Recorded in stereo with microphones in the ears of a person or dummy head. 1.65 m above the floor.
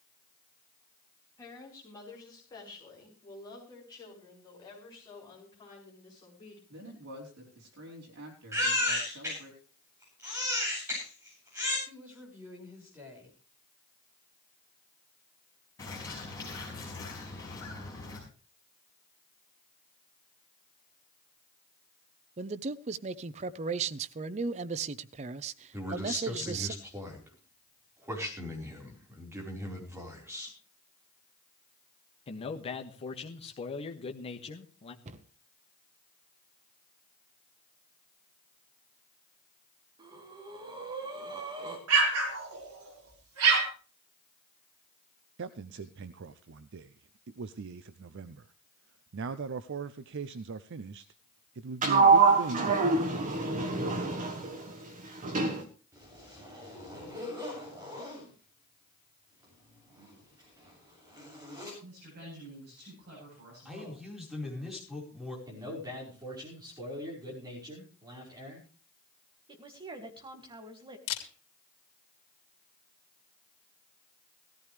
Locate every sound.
1.4 s a woman speaking: 15° left (ahead or behind), 4.5 m; by 6.6 s 25° left (ahead or behind), 7.5 m
6.7 s a man speaking: 80° right, 5 m
8.5 s a baby crying: 15° right (ahead or behind), 9 m
11.9 s a woman speaking: 10° right (ahead or behind), 6 m
15.8 s a bird: 20° left (ahead or behind), 6 m
22.4 s a man speaking: 35° right (ahead or behind), 0.6 m
25.7 s a man speaking: 15° right (ahead or behind), 4.5 m
32.3 s a man speaking: 30° left (ahead or behind), 1.5 m
35.0 s a cupboard door: 40° right (ahead or behind), 0.9 m
40.0 s breathing: 25° right (ahead or behind), 3 m
41.9 s an explosion: 85° right, 4 m
45.4 s a man speaking: 60° right (ahead or behind), 0.6 m
51.8 s a sliding door: 40° right (ahead or behind), 1.5 m
55.9 s a zipper: 20° right (ahead or behind), 7.5 m
61.8 s a woman speaking: 55° right (ahead or behind), 10 m
63.6 s a man speaking: 5° right (ahead or behind), 4.5 m
65.5 s a man speaking: 20° right (ahead or behind), 5.5 m
69.5 s a woman speaking: 25° right (ahead or behind), 2.5 m
71.1 s a camera shutter: 80° left, 2.5 m